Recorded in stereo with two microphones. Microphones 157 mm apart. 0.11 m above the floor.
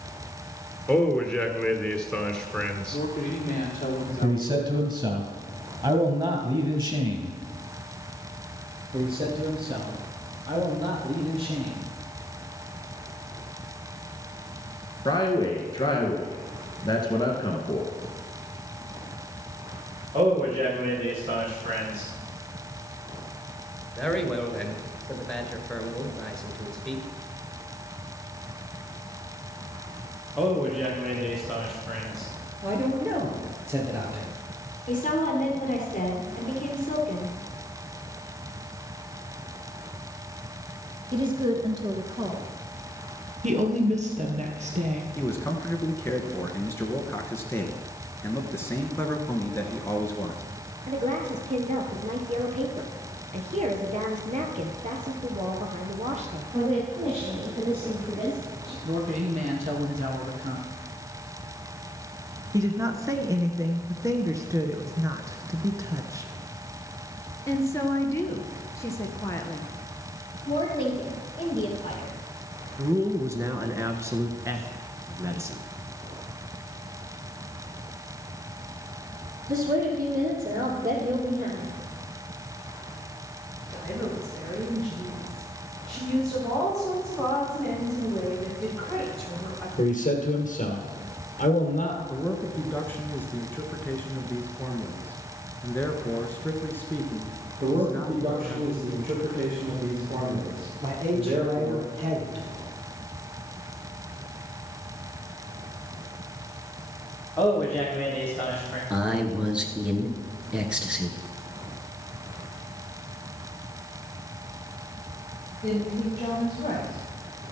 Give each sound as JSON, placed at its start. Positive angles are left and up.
{"t": 0.9, "sound": "a man speaking", "side_deg": 5, "distance_m": 1.3}
{"t": 2.9, "sound": "a man speaking", "side_deg": 55, "distance_m": 4.0}
{"t": 4.2, "sound": "a man speaking", "side_deg": -30, "distance_m": 2.5}
{"t": 8.9, "sound": "a man speaking", "side_deg": -30, "distance_m": 3.5}
{"t": 15.1, "sound": "a man speaking", "side_deg": 30, "distance_m": 1.6}
{"t": 20.1, "sound": "a man speaking", "side_deg": -35, "distance_m": 6.5}
{"t": 24.0, "sound": "a man speaking", "side_deg": 5, "distance_m": 1.7}
{"t": 30.4, "sound": "a man speaking", "side_deg": 0, "distance_m": 2.5}
{"t": 32.6, "sound": "a man speaking", "side_deg": -15, "distance_m": 2.5}
{"t": 34.9, "sound": "a woman speaking", "side_deg": 55, "distance_m": 3.0}
{"t": 41.1, "sound": "a woman speaking", "side_deg": -30, "distance_m": 1.4}
{"t": 43.4, "sound": "a woman speaking", "side_deg": -50, "distance_m": 2.0}
{"t": 45.2, "sound": "a man speaking", "side_deg": 15, "distance_m": 1.3}
{"t": 50.9, "sound": "a woman speaking", "side_deg": -45, "distance_m": 2.0}
{"t": 56.5, "sound": "a woman speaking", "side_deg": -35, "distance_m": 6.0}
{"t": 58.8, "sound": "a man speaking", "side_deg": -50, "distance_m": 4.0}
{"t": 62.5, "sound": "a woman speaking", "side_deg": -20, "distance_m": 1.1}
{"t": 67.5, "sound": "a woman speaking", "side_deg": 20, "distance_m": 1.6}
{"t": 70.5, "sound": "a woman speaking", "side_deg": 35, "distance_m": 3.0}
{"t": 72.8, "sound": "a man speaking", "side_deg": -15, "distance_m": 1.2}
{"t": 79.5, "sound": "a woman speaking", "side_deg": -60, "distance_m": 3.5}
{"t": 83.7, "sound": "a woman speaking", "side_deg": 5, "distance_m": 6.5}
{"t": 89.8, "sound": "a man speaking", "side_deg": 55, "distance_m": 2.5}
{"t": 92.1, "sound": "a man speaking", "side_deg": 15, "distance_m": 1.3}
{"t": 97.6, "sound": "a man speaking", "side_deg": -50, "distance_m": 4.5}
{"t": 100.8, "sound": "a man speaking", "side_deg": -35, "distance_m": 3.5}
{"t": 107.4, "sound": "a man speaking", "side_deg": 10, "distance_m": 4.0}
{"t": 108.9, "sound": "a man speaking", "side_deg": -5, "distance_m": 1.6}
{"t": 115.6, "sound": "a woman speaking", "side_deg": 30, "distance_m": 3.5}